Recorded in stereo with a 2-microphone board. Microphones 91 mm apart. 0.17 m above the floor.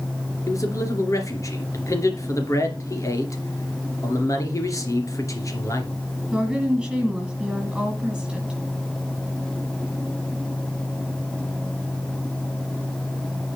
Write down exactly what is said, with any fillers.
He was a political refugee, dependent for the bread he ate on the money he received for teaching Latin. Nor good and shameless beyond all precedent.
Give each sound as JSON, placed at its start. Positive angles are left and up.
{"t": 0.5, "sound": "a man speaking", "side_deg": 35, "distance_m": 2.5}
{"t": 6.3, "sound": "a woman speaking", "side_deg": -5, "distance_m": 1.8}